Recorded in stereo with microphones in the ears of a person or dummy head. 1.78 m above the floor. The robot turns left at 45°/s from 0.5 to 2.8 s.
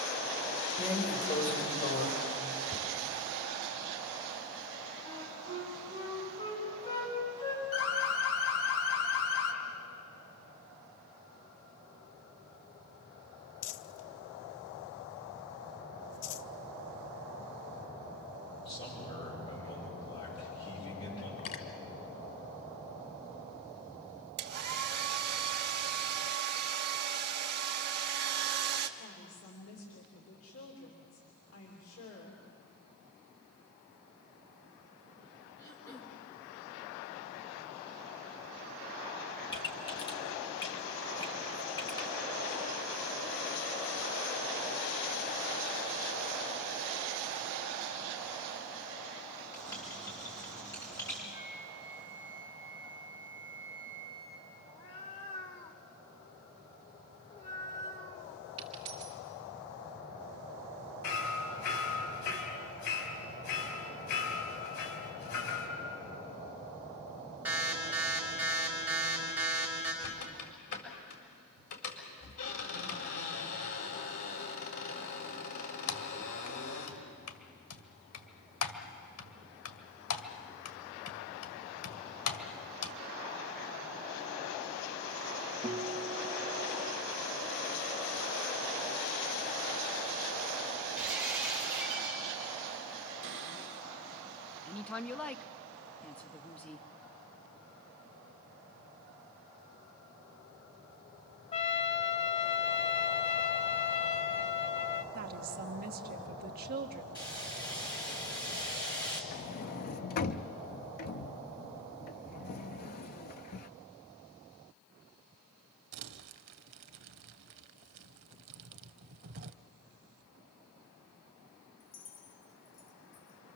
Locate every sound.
0.8 s a drawer: 165° right, 4 m; by 2.8 s 105° left, 4 m
5.0 s a flute: 30° left (ahead or behind), 8.5 m
7.7 s an alarm: 85° left, 3.5 m
13.6 s crumpling: 60° left (ahead or behind), 0.6 m
18.5 s a man speaking: 35° left (ahead or behind), 10 m
21.4 s cutlery clinking: 45° left (ahead or behind), 1.6 m
24.4 s a hair dryer: 55° right (ahead or behind), 1.2 m
29.0 s a woman speaking: 70° left (ahead or behind), 3 m
35.6 s throat clearing: 20° left (ahead or behind), 2 m
39.5 s a pop: 20° left (ahead or behind), 1.3 m
49.5 s writing: 15° left (ahead or behind), 5 m
51.3 s a flute: 45° left (ahead or behind), 6 m
54.7 s a cat meowing: 30° left (ahead or behind), 1.0 m
58.6 s a dropped coin: 30° right (ahead or behind), 2 m
61.0 s hammering: 85° left, 4.5 m
67.5 s an alarm: 10° right (ahead or behind), 5 m
70.0 s a squeak: 65° left (ahead or behind), 4.5 m
75.9 s typing on a keyboard: 85° left, 1.8 m
85.6 s a guitar: 5° right (ahead or behind), 2 m
91.0 s breaking glass: 5° right (ahead or behind), 9 m
93.2 s a cupboard door: 55° right (ahead or behind), 1.5 m
94.7 s a woman speaking: 5° left (ahead or behind), 0.6 m
101.5 s a trumpet: 30° left (ahead or behind), 0.7 m
105.1 s a woman speaking: 45° right (ahead or behind), 1.1 m
107.2 s hammering: 25° left (ahead or behind), 2 m
109.3 s a sliding door: 45° left (ahead or behind), 0.7 m
115.9 s crumpling: 60° right (ahead or behind), 0.9 m
121.8 s keys jangling: 85° left, 7.5 m